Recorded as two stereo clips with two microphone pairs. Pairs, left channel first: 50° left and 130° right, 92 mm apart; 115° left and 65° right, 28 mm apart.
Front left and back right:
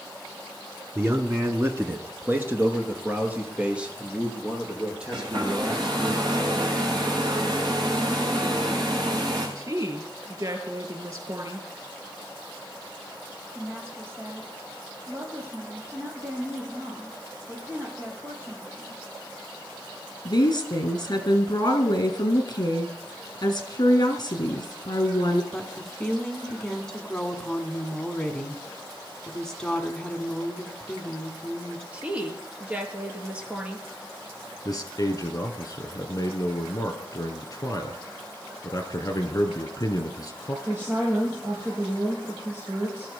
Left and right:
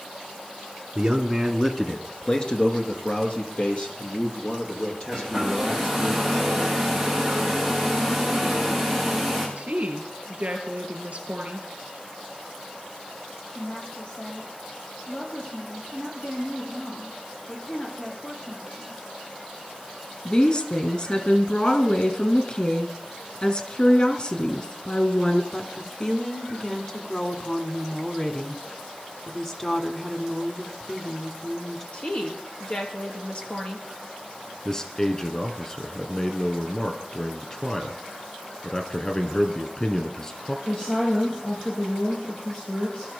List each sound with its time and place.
0.9 s a man speaking: 110° right, 1.3 m; by 6.1 s 150° left, 6 m
5.1 s a hair dryer: 160° right, 8 m
9.6 s a woman speaking: 90° right, 3.5 m
13.6 s a woman speaking: 165° left, 7.5 m
20.2 s a woman speaking: 75° left, 2 m
25.5 s a woman speaking: 125° left, 1.6 m
31.9 s a woman speaking: 155° left, 3.5 m
34.6 s a man speaking: 60° left, 2 m
40.7 s a woman speaking: 170° left, 5 m